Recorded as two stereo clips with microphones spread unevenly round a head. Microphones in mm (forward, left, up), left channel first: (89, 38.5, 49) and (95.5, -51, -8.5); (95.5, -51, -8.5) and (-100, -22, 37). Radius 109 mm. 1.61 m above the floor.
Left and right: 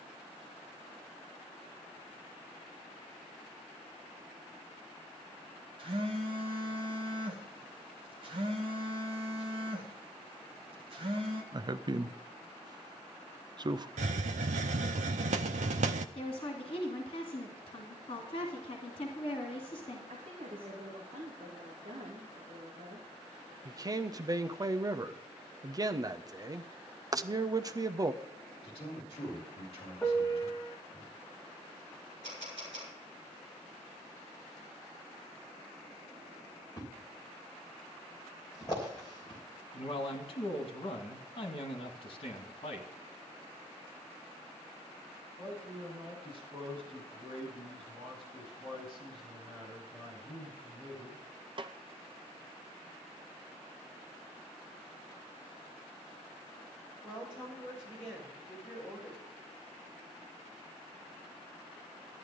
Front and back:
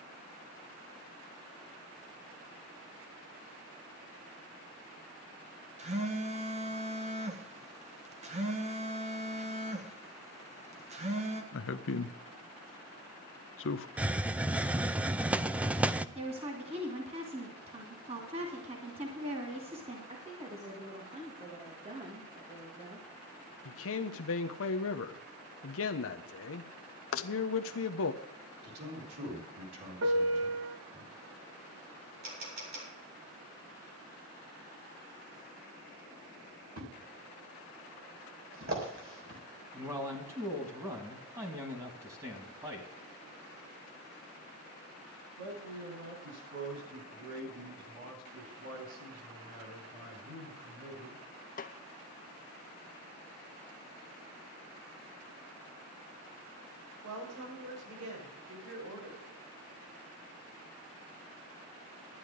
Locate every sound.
5.8 s a phone buzzing: 130° right, 1.7 m
11.5 s a man speaking: 25° right, 0.8 m
14.0 s a hiss: 115° right, 0.5 m
16.1 s a woman speaking: 110° left, 2.5 m
20.1 s a woman speaking: 130° right, 3 m
23.6 s a man speaking: 15° right, 0.7 m
27.1 s a rattle: 30° right, 0.8 m
28.6 s a man speaking: 150° left, 4 m
30.0 s a piano: 165° left, 1.2 m
32.2 s a camera shutter: 150° right, 7 m
36.8 s a thud: 150° left, 3.5 m
39.7 s a man speaking: 95° left, 2.0 m
45.4 s a man speaking: 170° right, 9 m
51.6 s a snare drum: 60° right, 0.8 m
57.0 s a woman speaking: 175° left, 7 m